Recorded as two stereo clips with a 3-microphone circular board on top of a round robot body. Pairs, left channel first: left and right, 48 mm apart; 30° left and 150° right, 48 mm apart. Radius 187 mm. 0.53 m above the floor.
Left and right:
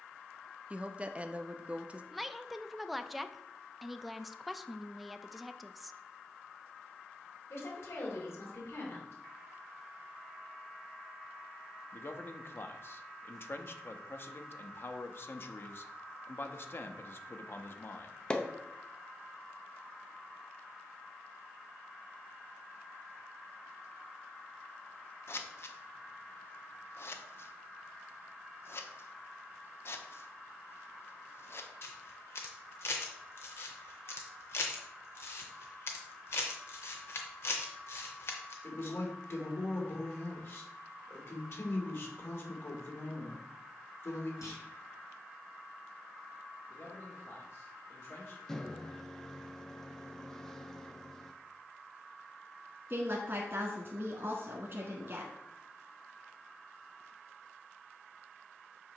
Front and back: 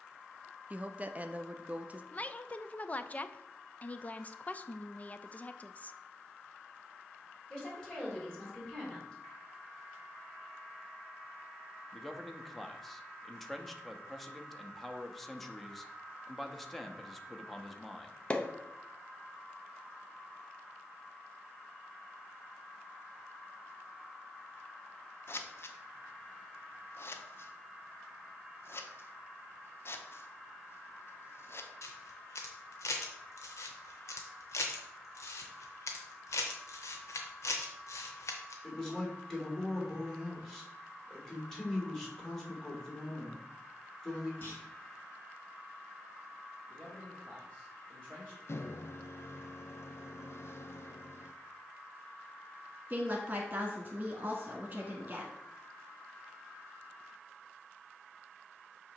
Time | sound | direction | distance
0.7 | a woman speaking | 125° right | 0.8 m
2.1 | a woman speaking | straight ahead | 0.7 m
7.5 | a woman speaking | 105° left | 3 m
11.9 | a man speaking | 115° left | 1.0 m
18.3 | a pop | 50° left | 1.0 m
25.3 | scissors | 60° left | 0.8 m
31.8 | a camera shutter | 55° left | 0.5 m
38.6 | a man speaking | 110° left | 2.5 m
44.4 | a clunk | 85° left | 2 m
46.7 | a man speaking | 105° left | 2.5 m
48.5 | a microwave | 15° left | 0.7 m
52.9 | a woman speaking | 105° right | 1.7 m